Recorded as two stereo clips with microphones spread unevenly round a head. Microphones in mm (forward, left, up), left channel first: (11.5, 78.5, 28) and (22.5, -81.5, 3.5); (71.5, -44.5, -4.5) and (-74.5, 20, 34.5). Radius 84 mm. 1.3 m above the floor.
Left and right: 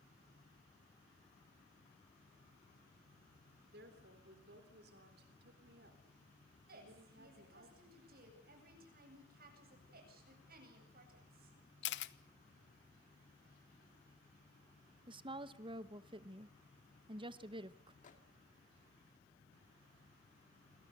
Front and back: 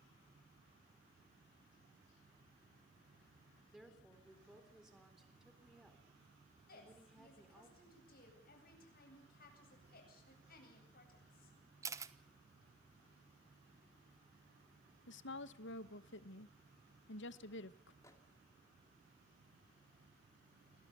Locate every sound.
3.7 s a woman speaking: 120° right, 3.5 m
6.7 s a woman speaking: 55° right, 8.5 m
11.8 s a camera shutter: 80° left, 1.1 m
15.1 s a woman speaking: 25° right, 1.2 m
18.0 s a microwave: 50° left, 2.5 m